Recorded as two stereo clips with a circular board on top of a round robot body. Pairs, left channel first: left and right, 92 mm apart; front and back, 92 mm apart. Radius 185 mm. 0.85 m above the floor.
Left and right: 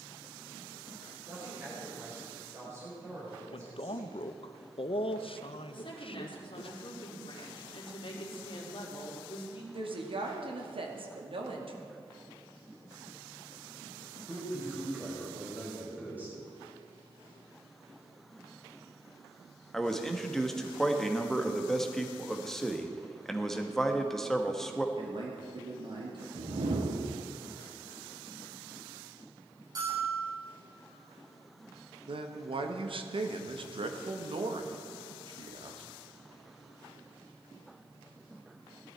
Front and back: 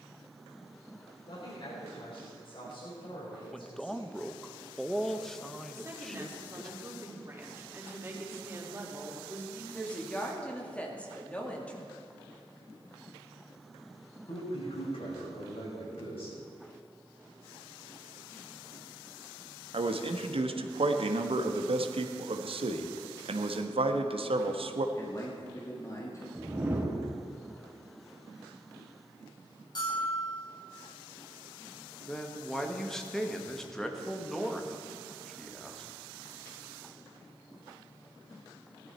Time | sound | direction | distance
1.3 | a man speaking | 30° right | 4 m
3.5 | a man speaking | 85° left | 0.9 m
5.7 | a woman speaking | 115° left | 3.5 m
9.7 | a woman speaking | 75° right | 2.5 m
14.3 | a man speaking | 20° right | 5.5 m
19.7 | a man speaking | 175° left | 1.4 m
24.9 | a man speaking | 55° right | 1.9 m
26.4 | a whoosh | 110° right | 1.5 m
29.8 | a bell | 40° right | 6.5 m
32.1 | a man speaking | 85° right | 1.7 m